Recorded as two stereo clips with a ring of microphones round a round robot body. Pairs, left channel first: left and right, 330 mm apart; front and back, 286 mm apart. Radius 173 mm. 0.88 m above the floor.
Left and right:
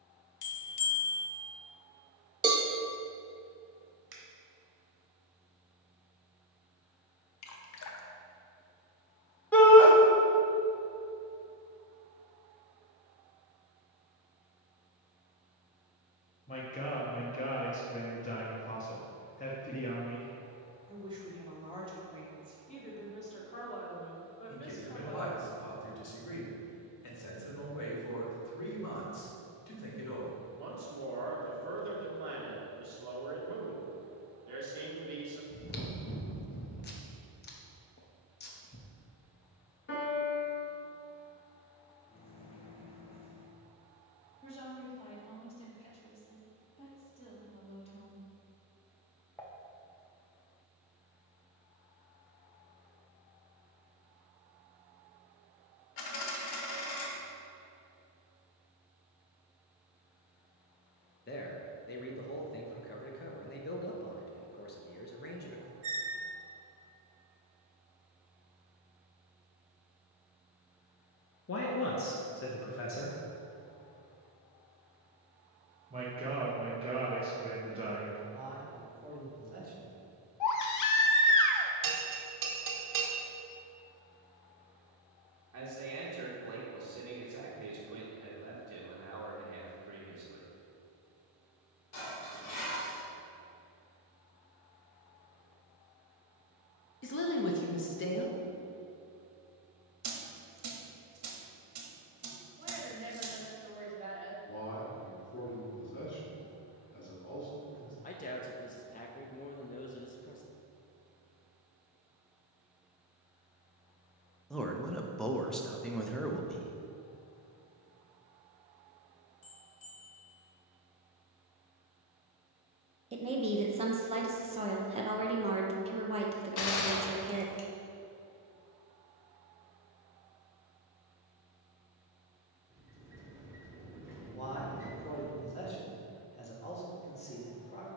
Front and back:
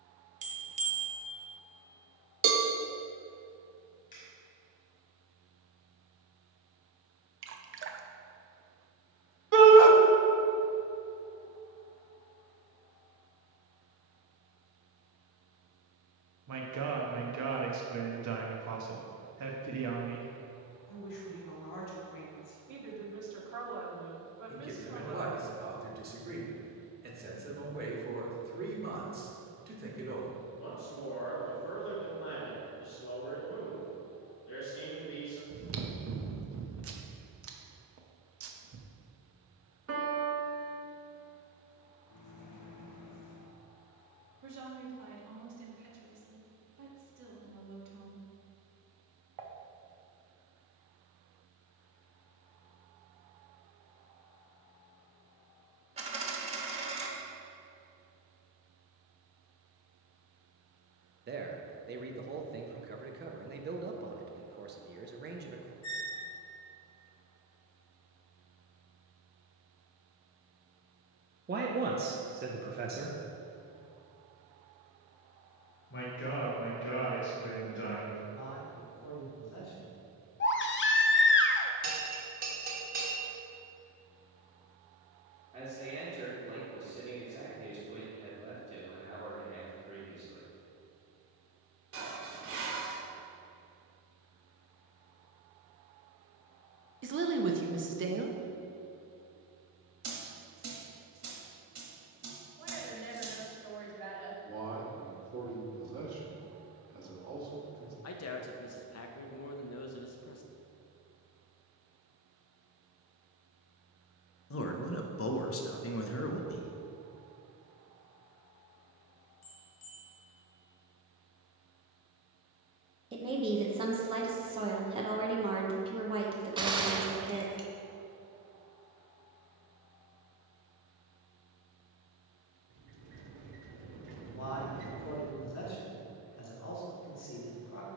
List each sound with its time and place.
0.4 s a bell: 115° left, 0.9 m
2.4 s a cowbell: 165° right, 0.5 m
4.1 s a finger snap: 65° right, 2 m
7.4 s dripping: 130° left, 0.6 m
9.5 s a shout: 175° left, 1.2 m
16.5 s a man speaking: 160° left, 1.0 m
20.9 s a woman speaking: 15° right, 1.8 m
22.7 s a woman speaking: 160° left, 1.7 m
24.5 s a man speaking: 125° left, 1.8 m
30.6 s a man speaking: 50° right, 1.9 m
35.5 s chewing: 145° left, 0.9 m
39.9 s a piano: 145° left, 1.5 m
42.1 s a microwave: 15° left, 0.6 m
44.4 s a woman speaking: 165° left, 2 m
49.4 s dishes clattering: 175° left, 0.8 m
56.0 s a dropped coin: 110° left, 1.1 m
61.3 s a man speaking: 140° left, 0.8 m
65.8 s a squeak: 40° right, 0.9 m
71.5 s a man speaking: 130° left, 0.8 m
75.9 s a man speaking: 25° right, 1.1 m
78.3 s a man speaking: 30° right, 1.7 m
80.4 s a baby crying: 50° left, 0.5 m
81.8 s a bell: 120° right, 1.3 m
85.5 s a man speaking: 115° right, 1.4 m
91.9 s dishes clattering: 135° left, 2.5 m
97.0 s a woman speaking: 140° left, 0.8 m
100.0 s a dropped coin: 135° right, 1.1 m
102.6 s a woman speaking: 160° right, 1.9 m
104.5 s a man speaking: 145° left, 2.5 m
108.0 s a man speaking: 25° left, 0.6 m
114.5 s a man speaking: straight ahead, 0.7 m
119.4 s a bell: 20° left, 1.2 m
123.1 s a woman speaking: 135° right, 0.9 m
126.6 s a gunshot: 105° left, 0.8 m
132.7 s a sliding door: 175° right, 0.8 m
134.3 s a man speaking: 20° left, 1.5 m